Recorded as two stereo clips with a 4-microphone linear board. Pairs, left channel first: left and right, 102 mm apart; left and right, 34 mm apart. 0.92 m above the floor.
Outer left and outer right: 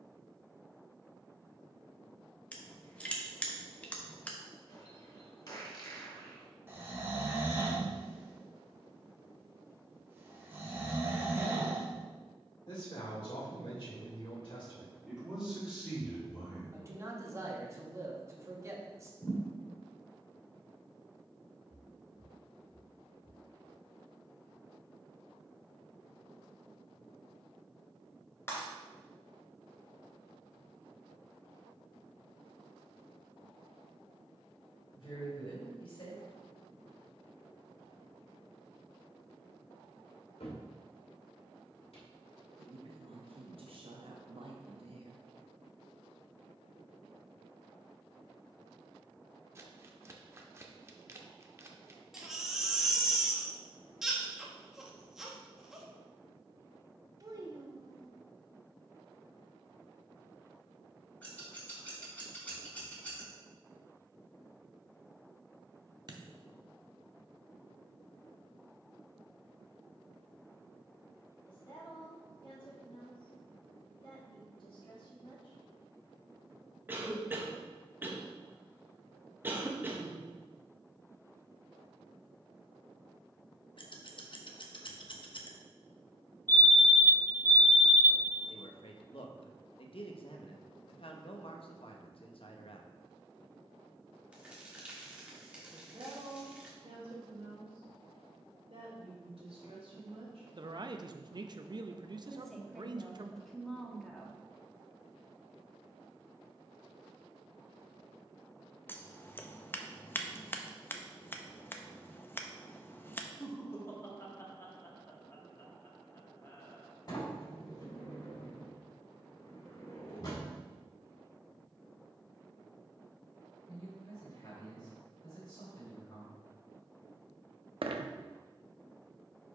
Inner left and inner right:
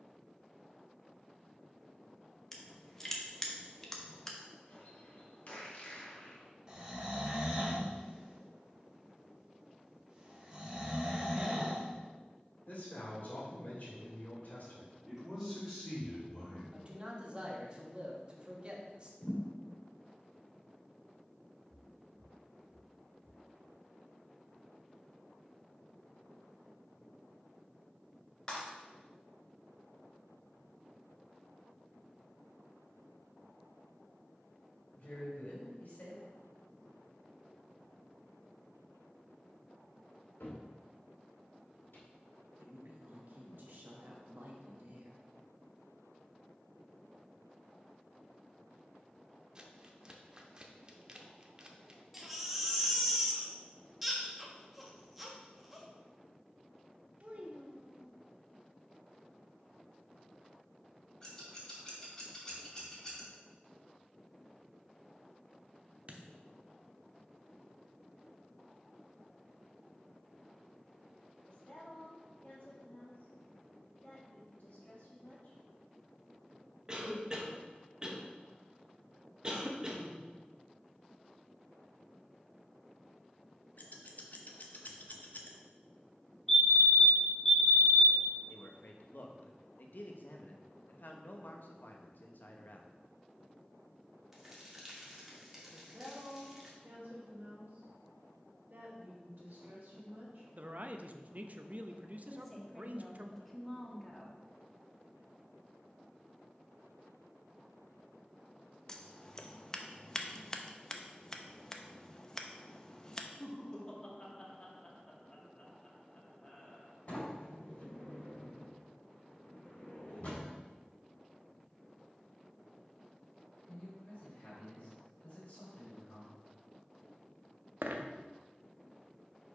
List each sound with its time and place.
2.5 s crushing: 15° left (ahead or behind), 0.9 m
4.7 s a bird: 40° left (ahead or behind), 2.5 m
6.7 s snoring: 20° right (ahead or behind), 1.1 m
12.7 s a man speaking: 50° left (ahead or behind), 2.5 m
15.1 s a man speaking: 5° right (ahead or behind), 1.8 m
16.7 s a man speaking: 30° right (ahead or behind), 1.3 m
19.2 s a thud: 15° left (ahead or behind), 1.8 m
21.7 s footsteps: 60° left (ahead or behind), 2.5 m; by 23.5 s 40° left (ahead or behind), 2.5 m
28.5 s breaking glass: 25° left (ahead or behind), 2 m
35.0 s a woman speaking: 55° left (ahead or behind), 2.5 m
40.4 s a cupboard door: 80° left, 2 m
42.6 s a woman speaking: 65° right (ahead or behind), 1.0 m
49.5 s crumpling: 25° right (ahead or behind), 0.7 m
52.1 s a baby crying: 5° right (ahead or behind), 1.0 m
57.2 s a child speaking: 40° right (ahead or behind), 0.8 m
61.2 s scissors: 20° left (ahead or behind), 2.5 m
66.1 s a dropped coin: 45° right (ahead or behind), 0.7 m
71.5 s a woman speaking: 55° left (ahead or behind), 2 m
76.9 s a cough: 20° right (ahead or behind), 1.2 m
83.8 s scissors: 55° left (ahead or behind), 0.8 m
86.5 s a fire alarm: 20° left (ahead or behind), 1.3 m
88.5 s a man speaking: 65° left (ahead or behind), 0.8 m
94.3 s a crack: 10° right (ahead or behind), 1.6 m
95.7 s a woman speaking: 60° right (ahead or behind), 1.5 m
100.5 s a man speaking: 45° right (ahead or behind), 0.5 m
102.3 s a woman speaking: 5° left (ahead or behind), 1.3 m
108.9 s scissors: 20° left (ahead or behind), 0.5 m
113.4 s laughter: 25° left (ahead or behind), 1.5 m
117.1 s a sliding door: 40° left (ahead or behind), 2.5 m
123.7 s a man speaking: 40° left (ahead or behind), 3 m
127.8 s a dropped coin: 70° right (ahead or behind), 0.5 m